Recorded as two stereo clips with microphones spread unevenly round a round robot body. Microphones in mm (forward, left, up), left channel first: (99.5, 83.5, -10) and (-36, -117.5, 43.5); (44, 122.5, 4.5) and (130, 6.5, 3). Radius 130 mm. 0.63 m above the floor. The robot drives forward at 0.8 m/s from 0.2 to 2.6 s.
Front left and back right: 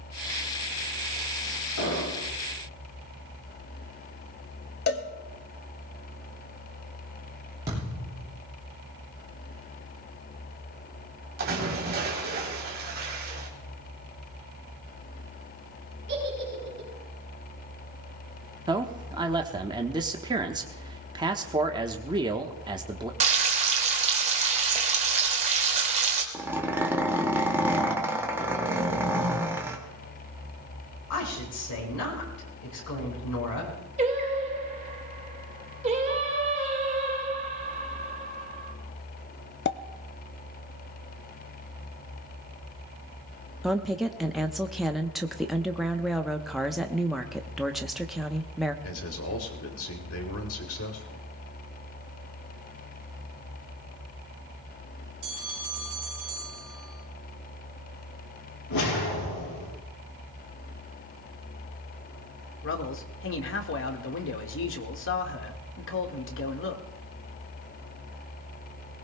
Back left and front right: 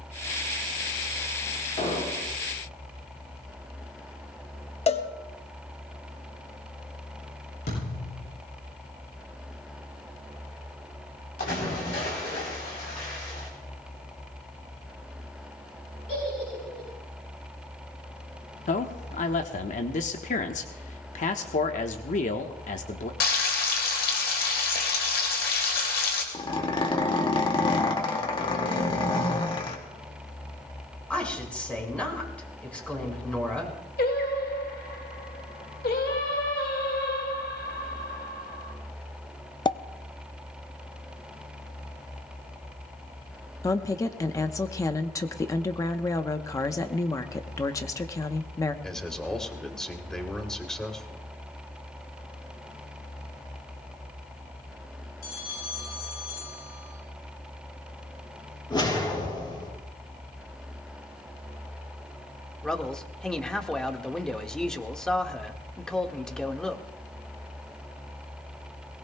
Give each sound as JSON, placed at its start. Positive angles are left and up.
{"t": 1.8, "sound": "an explosion", "azimuth_deg": 85, "distance_m": 7.5}
{"t": 4.9, "sound": "a cowbell", "azimuth_deg": 90, "distance_m": 1.3}
{"t": 7.7, "sound": "a thud", "azimuth_deg": 155, "distance_m": 8.5}
{"t": 11.4, "sound": "a splash", "azimuth_deg": 180, "distance_m": 3.5}
{"t": 16.1, "sound": "a giggle", "azimuth_deg": -175, "distance_m": 6.5}
{"t": 18.7, "sound": "a man speaking", "azimuth_deg": 155, "distance_m": 0.9}
{"t": 23.2, "sound": "frying", "azimuth_deg": 170, "distance_m": 1.4}
{"t": 26.3, "sound": "a zipper", "azimuth_deg": 140, "distance_m": 1.4}
{"t": 31.1, "sound": "a woman speaking", "azimuth_deg": 45, "distance_m": 5.0}
{"t": 34.0, "sound": "singing", "azimuth_deg": 170, "distance_m": 1.0}
{"t": 39.6, "sound": "a pop", "azimuth_deg": 70, "distance_m": 0.6}
{"t": 43.6, "sound": "a woman speaking", "azimuth_deg": 115, "distance_m": 0.7}
{"t": 48.8, "sound": "a man speaking", "azimuth_deg": 40, "distance_m": 2.5}
{"t": 55.2, "sound": "a bell", "azimuth_deg": 165, "distance_m": 9.0}
{"t": 58.7, "sound": "a whoosh", "azimuth_deg": 70, "distance_m": 5.0}
{"t": 62.6, "sound": "a man speaking", "azimuth_deg": 40, "distance_m": 1.5}